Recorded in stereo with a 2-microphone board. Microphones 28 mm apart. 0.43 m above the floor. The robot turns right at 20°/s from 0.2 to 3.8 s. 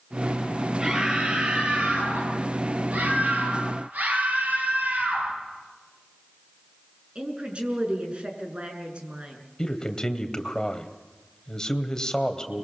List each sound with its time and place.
0.8 s a scream: 155° right, 9.5 m; by 5.3 s 95° right, 9.5 m
7.2 s a woman speaking: 40° right (ahead or behind), 6 m
9.6 s a man speaking: 25° left (ahead or behind), 2.5 m